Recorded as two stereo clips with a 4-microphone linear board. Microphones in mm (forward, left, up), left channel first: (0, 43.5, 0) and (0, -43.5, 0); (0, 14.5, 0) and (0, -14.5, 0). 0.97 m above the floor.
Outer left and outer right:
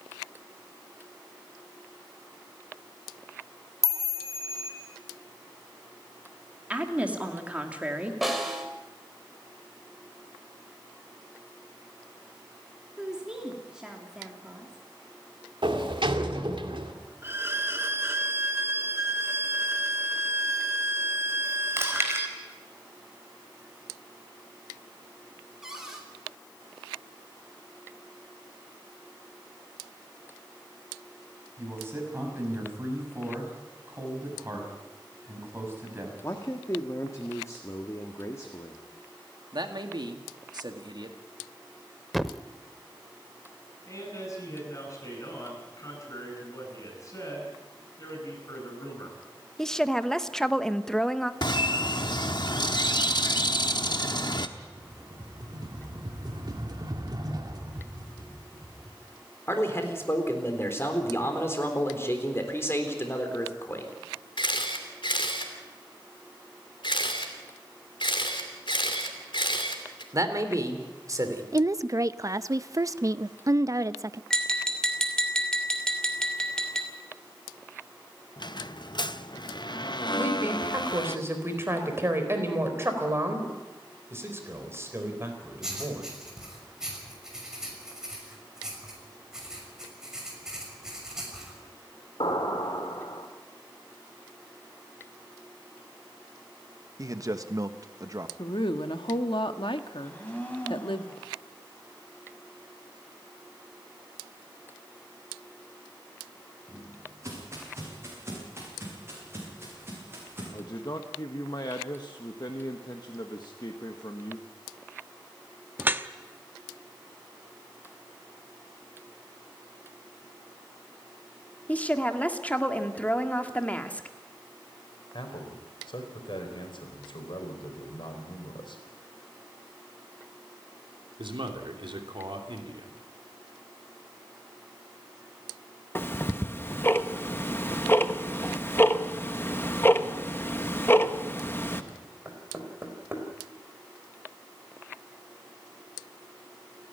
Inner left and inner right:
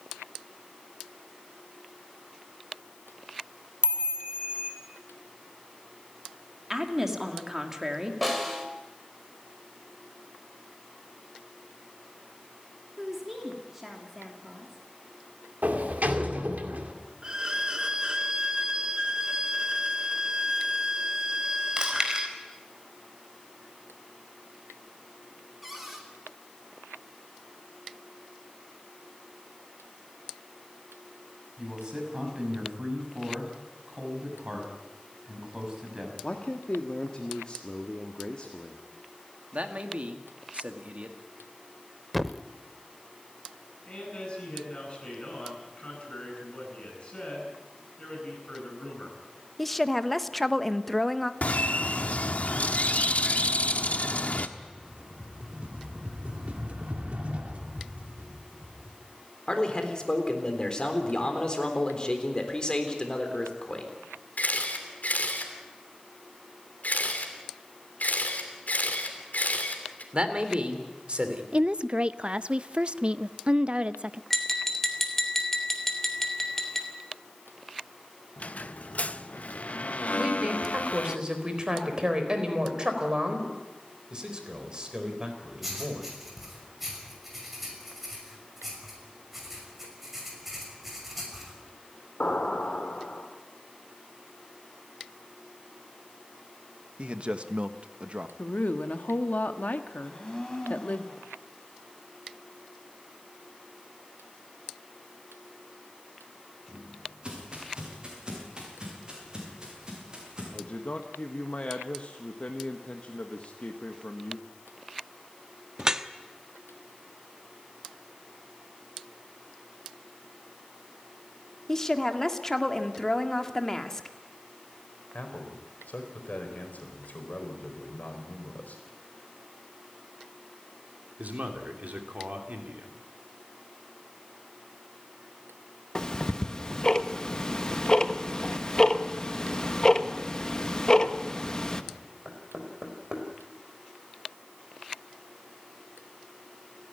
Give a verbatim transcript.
Agnes, on the contrary, "Who's me?" shouted Santa Claus. You will sit up in your free forest, cold at heart and close to death. Why can't they learn to move slowly and gracefully? That may be, said the idiot. And as he had now stayed on, contrary to what he had said, there would be further rumor. He should have less trouble in throwing off. Hardly had he spoken than there sounded the ominous rumble and shaking that presaged another earthquake. That may be, said he. In this great class, we first meet with undoubted second. We'd be pack horses if we tried to carry any more truck along. The six girls scurried backward and forward. He had just milked a drop. Peru and a whole lot like her that lived. I did not give you my address with any intention of escaping from you. He should have less trouble in throwing off the mask. Happily, such pathetic incidents are relatively non-humorous. His mother is a Kaw Indian.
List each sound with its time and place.
3.8 s a chime: 45° right (ahead or behind), 2 m
6.7 s a woman speaking: 15° right (ahead or behind), 2.5 m
8.2 s a snare drum: 5° right (ahead or behind), 3.5 m
13.0 s a woman speaking: 10° right (ahead or behind), 2.5 m
15.6 s a sliding door: 80° right, 2 m
17.2 s a violin: 30° right (ahead or behind), 1.5 m
21.8 s chewing: 30° right (ahead or behind), 4.5 m
25.6 s a cupboard door: 5° right (ahead or behind), 4 m
31.6 s a man speaking: 30° right (ahead or behind), 6 m
36.2 s a man speaking: 35° left (ahead or behind), 1.6 m
39.5 s a man speaking: 55° right (ahead or behind), 2 m
42.1 s a thud: centre (ahead or behind), 0.8 m
43.8 s a man speaking: 40° left (ahead or behind), 10 m
49.6 s a woman speaking: 5° left (ahead or behind), 1.0 m
51.4 s a bird: 60° left (ahead or behind), 1.1 m
54.6 s a rattle: 55° right (ahead or behind), 2 m
59.5 s a man speaking: 30° left (ahead or behind), 3.5 m
64.4 s a camera shutter: 70° left (ahead or behind), 3 m
70.1 s a man speaking: 40° right (ahead or behind), 2.5 m
71.5 s a woman speaking: 40° right (ahead or behind), 0.6 m
74.3 s tapping: 10° left (ahead or behind), 2.5 m
78.4 s a squeak: 60° left (ahead or behind), 0.6 m
80.2 s a woman speaking: 30° right (ahead or behind), 4 m
84.1 s a man speaking: 30° right (ahead or behind), 4 m
85.6 s writing: 5° right (ahead or behind), 6 m
92.2 s an explosion: 80° left, 3 m
97.0 s a man speaking: 45° right (ahead or behind), 1.3 m
98.4 s a woman speaking: 75° left (ahead or behind), 1.3 m
100.0 s a blender: 20° left (ahead or behind), 4 m
106.7 s footsteps: 35° right (ahead or behind), 9 m; by 110.4 s 25° right (ahead or behind), 10 m
110.5 s a man speaking: 50° left (ahead or behind), 1.3 m
115.8 s dripping: 20° right (ahead or behind), 0.8 m
121.7 s a woman speaking: 20° left (ahead or behind), 1.7 m
125.1 s a man speaking: 70° left (ahead or behind), 4 m
131.2 s a man speaking: 75° right (ahead or behind), 3 m
135.9 s ticking: 25° left (ahead or behind), 1.0 m
142.2 s knocking: 25° right (ahead or behind), 3.5 m